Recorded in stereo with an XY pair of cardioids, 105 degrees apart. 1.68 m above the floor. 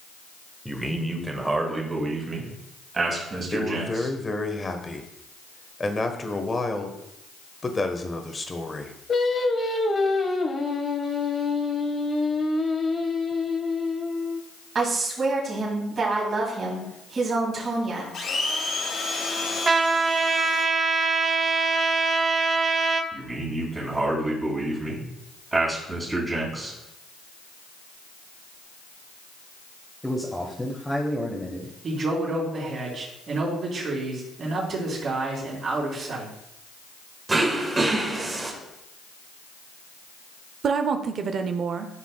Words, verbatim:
You mean you can hardly believe me? Asked Mister Jess. They were very, very happy. And after a while, but that is another story. I swear to him that I love him, his own Tonya. You mean you can hardly believe me? Asked Mister Jenks. It was often highly ornamented. He drove it over the hedge, and over the trees, and up to the skies, and out of sight. But I won't think of it anymore.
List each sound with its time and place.
0.7 s a man speaking: straight ahead, 1.3 m; by 4.1 s 45° right, 3.5 m
3.5 s a man speaking: 25° left, 1.2 m
9.1 s singing: 35° left, 1.4 m
14.8 s a woman speaking: 45° right, 3 m
18.1 s a blender: 60° left, 2.5 m
19.6 s a trumpet: 35° right, 0.9 m
23.1 s a man speaking: 25° right, 2.5 m
30.0 s a man speaking: 5° left, 1.2 m
31.8 s a man speaking: 50° right, 3.5 m
37.3 s throat clearing: 25° right, 1.5 m
40.6 s a woman speaking: 55° right, 0.6 m